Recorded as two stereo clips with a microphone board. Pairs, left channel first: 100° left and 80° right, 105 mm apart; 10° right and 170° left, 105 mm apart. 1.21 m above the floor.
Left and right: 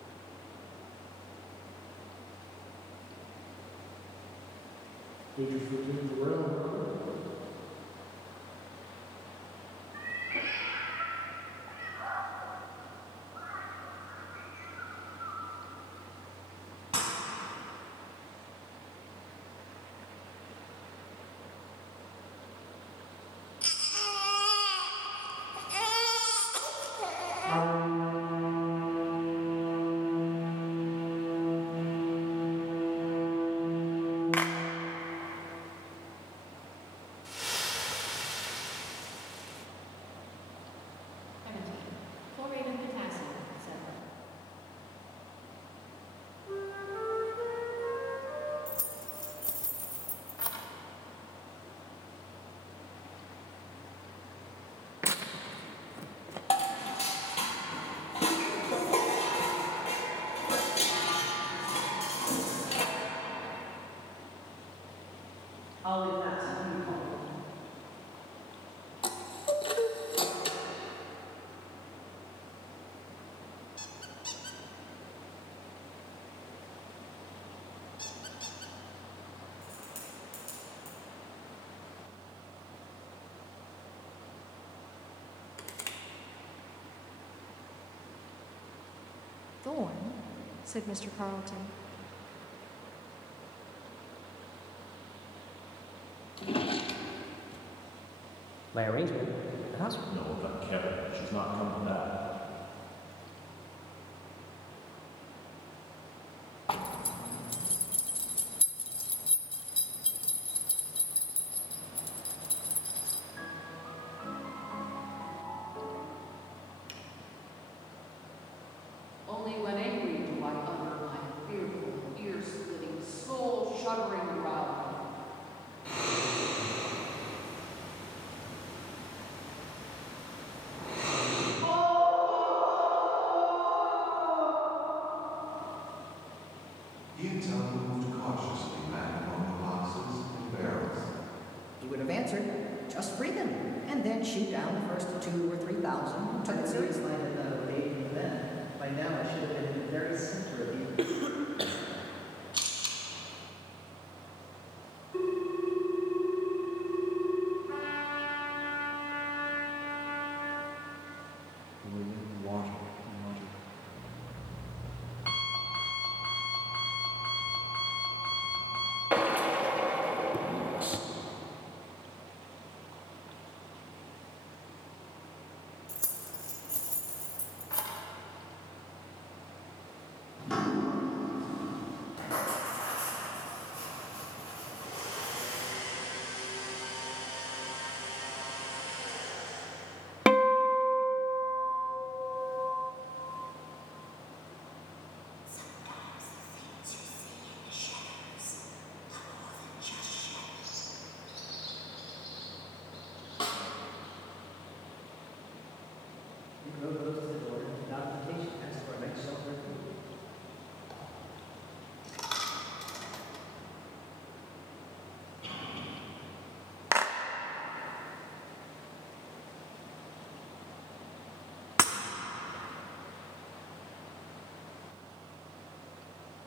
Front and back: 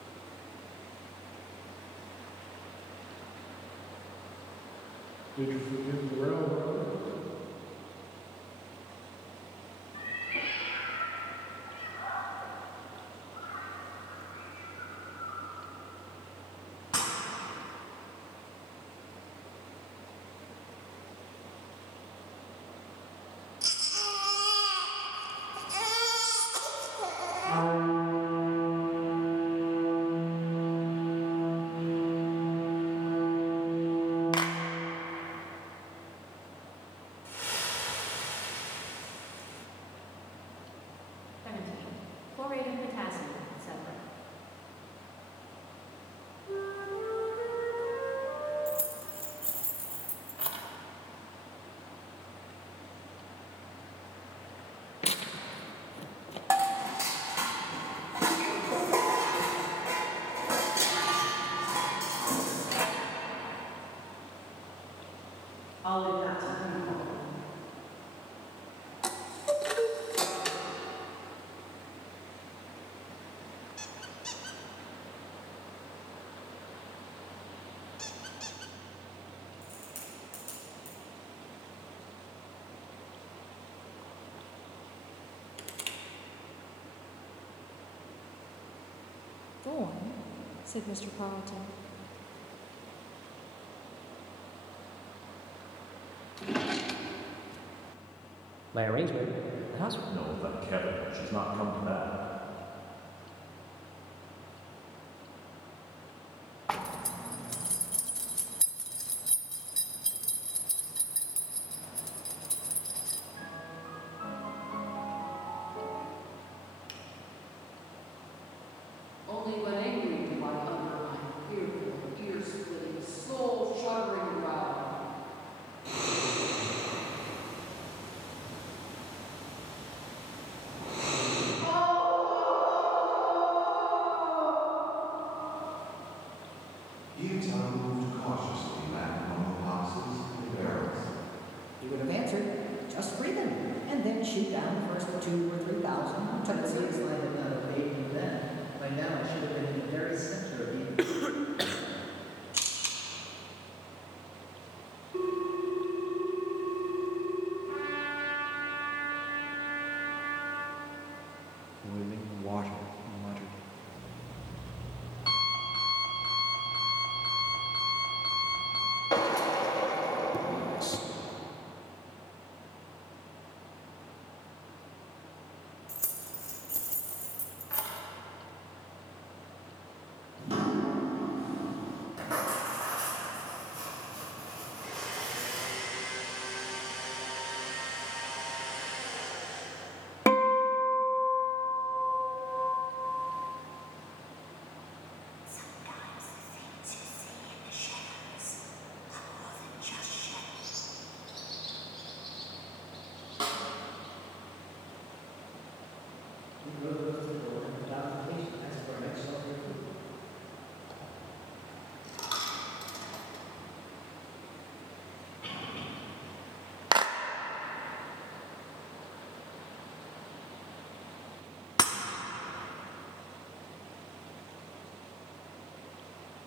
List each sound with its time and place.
5.4 s a man speaking: 90° right, 3 m
9.9 s a cat meowing: 20° right, 1.0 m
16.9 s breaking glass: 55° right, 5 m
23.6 s a baby crying: 165° left, 0.9 m
27.4 s a trumpet: 170° right, 5 m
34.3 s a clap: 30° left, 0.7 m
37.2 s a splash: 5° left, 0.9 m
41.5 s a woman speaking: 80° right, 2.0 m
46.5 s a flute: 30° left, 1.8 m
48.7 s keys jangling: 150° left, 0.8 m
55.0 s tearing paper: 10° right, 0.6 m
56.5 s dishes clattering: 110° left, 1.1 m
65.8 s a woman speaking: 30° right, 2 m
69.0 s a chime: 70° left, 0.7 m
73.8 s a squeak: 70° left, 0.7 m
79.6 s a crack: 75° right, 4 m
85.6 s crushing: 160° left, 0.8 m
89.6 s a woman speaking: 5° left, 0.8 m
96.4 s a drawer: 75° left, 0.6 m
98.7 s a man speaking: 140° left, 1.0 m
100.1 s a man speaking: 120° left, 1.4 m
106.7 s a zipper: 75° left, 0.6 m
113.3 s a piano: 175° right, 1.8 m
116.9 s a finger snap: 55° right, 1.0 m
119.3 s a woman speaking: 20° left, 3.5 m
125.8 s snoring: straight behind, 3.5 m
131.6 s a scream: 65° right, 2 m
137.2 s a man speaking: 20° right, 5 m
141.8 s a man speaking: 170° right, 1.6 m
146.5 s a man speaking: 145° right, 3 m
151.0 s a cough: 100° right, 1.1 m
152.5 s a camera shutter: 120° right, 1.2 m
155.1 s a ringtone: 170° left, 1.2 m
157.7 s a trumpet: 170° left, 4 m
161.8 s a man speaking: 105° right, 0.7 m
163.8 s an alarm clock: 30° left, 3 m
169.1 s a drill: 10° right, 0.7 m
175.9 s keys jangling: 45° left, 1.2 m
180.4 s dripping: 175° right, 1.6 m
182.2 s writing: 125° left, 3.5 m
184.7 s a blender: 75° left, 3.5 m
190.3 s a guitar: 5° right, 0.6 m
195.5 s whispering: 60° left, 1.8 m
200.6 s a bird: 95° right, 2.5 m
203.4 s a snare drum: 135° left, 1.3 m
206.6 s a man speaking: 175° left, 1.8 m
210.9 s a dropped coin: 15° left, 1.5 m
215.4 s a cough: 85° right, 5 m
216.9 s a clap: 145° right, 0.6 m
221.8 s breaking glass: 25° right, 0.9 m